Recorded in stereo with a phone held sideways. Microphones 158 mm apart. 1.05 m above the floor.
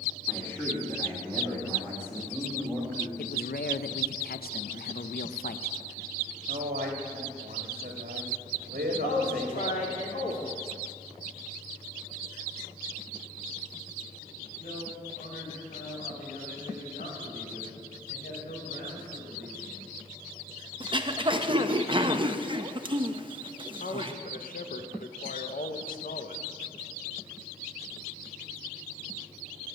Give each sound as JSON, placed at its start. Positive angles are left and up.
{"t": 0.3, "sound": "a man speaking", "side_deg": 15, "distance_m": 2.5}
{"t": 3.2, "sound": "a man speaking", "side_deg": 75, "distance_m": 0.6}
{"t": 6.5, "sound": "a man speaking", "side_deg": -80, "distance_m": 1.5}
{"t": 8.9, "sound": "a man speaking", "side_deg": 50, "distance_m": 2.5}
{"t": 14.6, "sound": "a man speaking", "side_deg": 65, "distance_m": 5.0}
{"t": 20.8, "sound": "throat clearing", "side_deg": -30, "distance_m": 0.5}
{"t": 23.8, "sound": "a man speaking", "side_deg": 65, "distance_m": 1.0}